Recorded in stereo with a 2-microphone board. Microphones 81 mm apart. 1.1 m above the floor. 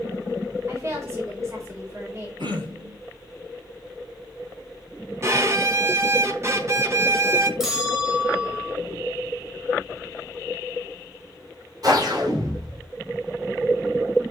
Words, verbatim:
I fail to see the necessity for a gate.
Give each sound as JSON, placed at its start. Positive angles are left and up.
{"t": 0.7, "sound": "a woman speaking", "side_deg": -35, "distance_m": 4.0}
{"t": 2.4, "sound": "throat clearing", "side_deg": -70, "distance_m": 5.0}
{"t": 5.2, "sound": "a violin", "side_deg": -35, "distance_m": 1.0}
{"t": 7.6, "sound": "a bell", "side_deg": -5, "distance_m": 1.7}
{"t": 11.8, "sound": "a whoosh", "side_deg": -55, "distance_m": 3.5}